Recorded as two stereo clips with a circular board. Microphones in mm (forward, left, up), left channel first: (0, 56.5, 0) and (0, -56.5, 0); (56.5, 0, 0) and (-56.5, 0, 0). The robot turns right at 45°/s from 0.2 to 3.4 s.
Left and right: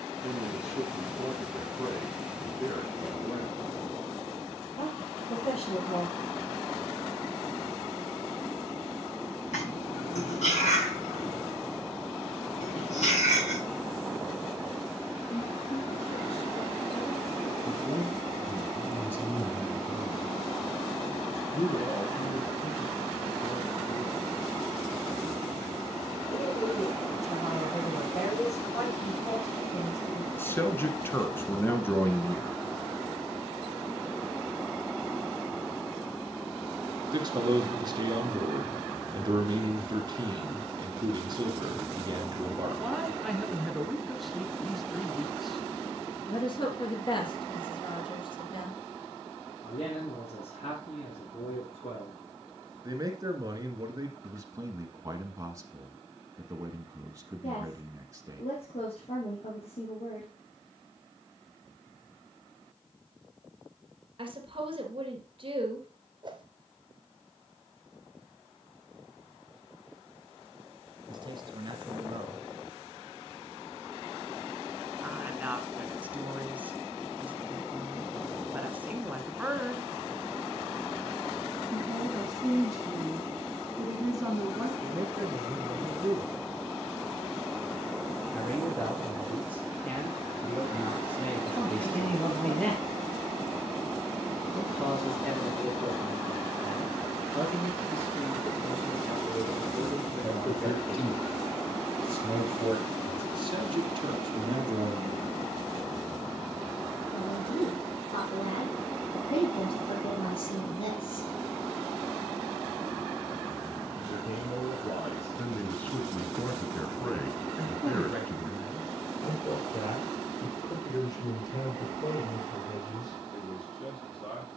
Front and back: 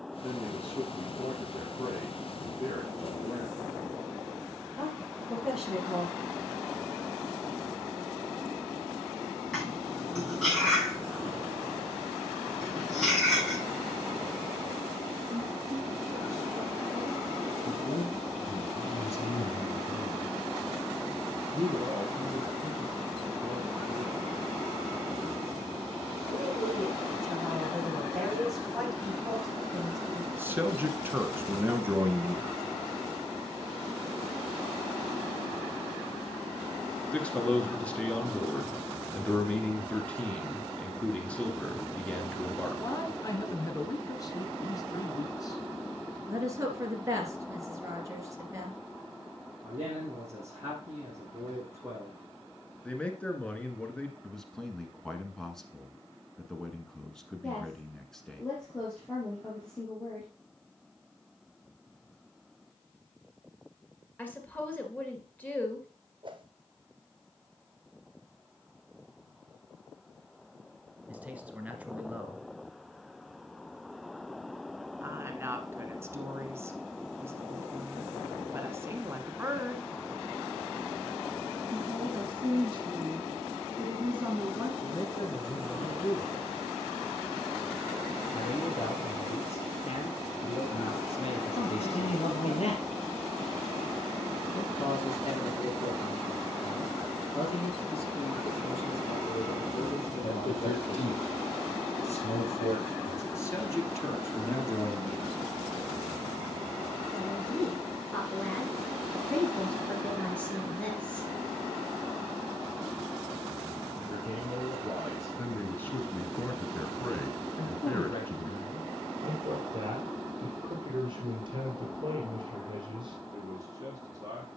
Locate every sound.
0.2 s a man speaking: 85° right, 4 m; by 3.7 s 55° left, 4 m
4.8 s a woman speaking: 95° left, 4.5 m
9.5 s cutlery clinking: 90° left, 6 m
15.3 s a woman speaking: 115° left, 5 m
17.6 s a man speaking: 20° left, 3.5 m
21.5 s a man speaking: 115° left, 1.8 m
26.3 s a woman speaking: 95° left, 7 m
30.4 s a man speaking: 135° left, 1.1 m
37.1 s a man speaking: 75° right, 1.7 m
42.8 s a man speaking: 5° left, 1.2 m
46.3 s a woman speaking: 125° left, 2.5 m
49.6 s a man speaking: 110° left, 5 m
52.9 s a man speaking: 70° right, 1.5 m
54.2 s a man speaking: 80° right, 1.2 m
57.4 s a woman speaking: 80° left, 3 m
64.2 s a woman speaking: 70° right, 2.5 m
66.2 s a whoosh: 135° right, 1.1 m
71.1 s a man speaking: 110° right, 1.7 m
75.0 s a woman speaking: 150° right, 1.3 m
81.7 s a woman speaking: 160° right, 1.7 m
84.8 s a man speaking: 30° right, 1.6 m
88.3 s a man speaking: 15° left, 4 m
91.6 s a man speaking: 10° left, 3.5 m
94.5 s a man speaking: 10° left, 3 m
100.2 s a man speaking: 10° left, 3.5 m
103.3 s a man speaking: 60° right, 2.5 m
107.1 s a woman speaking: 75° left, 2.5 m
114.0 s a man speaking: 90° left, 4 m
115.4 s a man speaking: 40° left, 1.1 m
117.6 s a man speaking: 10° right, 2 m
119.2 s a man speaking: 140° left, 3 m
123.3 s a man speaking: 125° left, 4.5 m